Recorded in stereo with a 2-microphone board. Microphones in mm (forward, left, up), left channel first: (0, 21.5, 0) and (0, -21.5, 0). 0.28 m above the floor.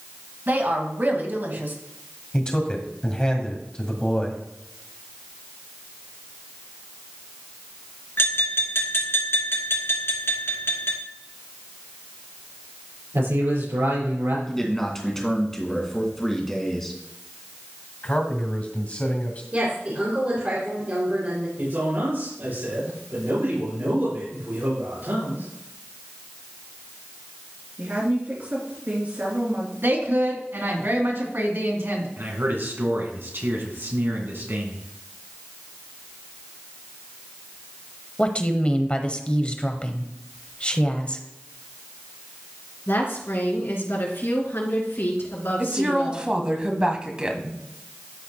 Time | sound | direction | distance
0.5 | a woman speaking | 50° right (ahead or behind) | 2 m
2.3 | a man speaking | 20° left (ahead or behind) | 2 m
8.2 | tapping | 65° left (ahead or behind) | 3.5 m
13.1 | a man speaking | 80° right | 5 m
14.5 | a man speaking | 5° left (ahead or behind) | 2.5 m
18.0 | a man speaking | 35° left (ahead or behind) | 2 m
19.5 | a woman speaking | 40° right (ahead or behind) | 3.5 m
21.6 | a man speaking | 60° right (ahead or behind) | 5.5 m
27.8 | a woman speaking | 40° right (ahead or behind) | 3 m
29.8 | a woman speaking | 60° right (ahead or behind) | 3 m
32.2 | a man speaking | 60° right (ahead or behind) | 2.5 m
38.2 | a woman speaking | 25° left (ahead or behind) | 1.0 m
42.9 | a woman speaking | 65° left (ahead or behind) | 3.5 m
45.6 | a woman speaking | 25° right (ahead or behind) | 1.5 m